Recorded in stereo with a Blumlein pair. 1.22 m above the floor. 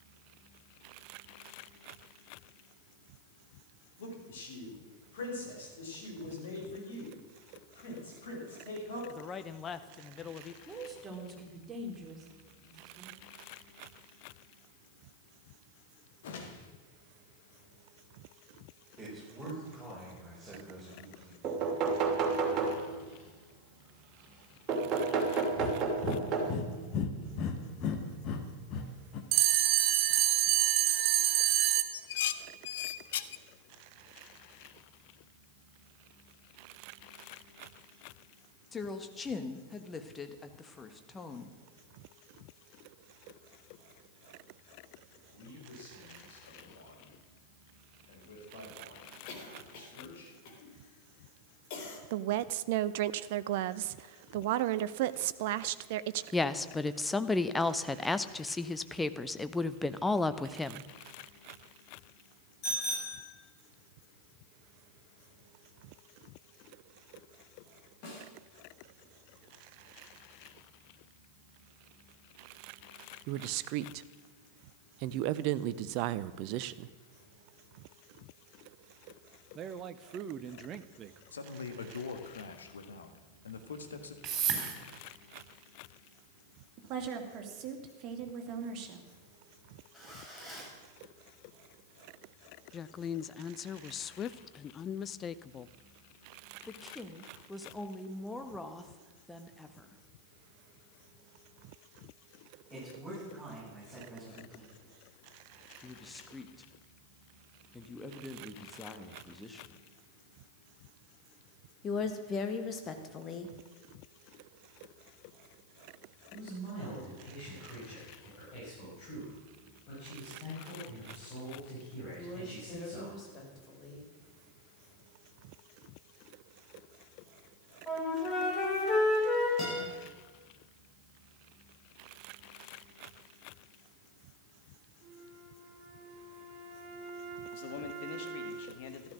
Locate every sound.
4.0 s a man speaking: 55° left, 3.5 m; by 9.0 s 60° left, 8 m
9.1 s a man speaking: 25° left, 1.0 m
10.7 s a woman speaking: 15° right, 3.5 m
16.2 s a whoosh: 55° left, 2 m
19.0 s a man speaking: 5° right, 6.5 m
21.4 s knocking: 30° right, 3 m
25.6 s breathing: 40° left, 1.5 m
29.3 s a bell: 45° right, 0.7 m
31.9 s dishes clattering: 55° left, 0.6 m
38.7 s a woman speaking: 20° left, 1.4 m
45.3 s a man speaking: 60° left, 7 m
49.3 s a cough: 45° left, 4 m
52.1 s a woman speaking: 50° right, 0.5 m
56.3 s a woman speaking: 10° left, 0.7 m
62.6 s a bicycle bell: 30° left, 6.5 m
68.0 s a snare drum: 40° left, 5 m
73.3 s a man speaking: 45° right, 0.6 m
79.5 s a man speaking: 30° right, 0.7 m
81.3 s a man speaking: 70° left, 1.5 m
84.2 s a whoosh: 30° right, 4 m
86.8 s a woman speaking: 35° right, 2.5 m
89.9 s a zipper: 10° left, 5 m
92.7 s a woman speaking: 25° left, 0.5 m
96.7 s a woman speaking: 5° left, 1.3 m
102.7 s a man speaking: straight ahead, 8.5 m
105.8 s a man speaking: 5° left, 1.4 m
111.8 s a woman speaking: 25° left, 1.7 m
116.3 s a man speaking: 35° left, 6.5 m
122.2 s a woman speaking: 30° left, 5 m
127.9 s a flute: 15° left, 4.5 m
129.6 s a guitar: 20° left, 8 m
135.0 s a flute: 25° right, 3.5 m
137.5 s a man speaking: 50° left, 1.7 m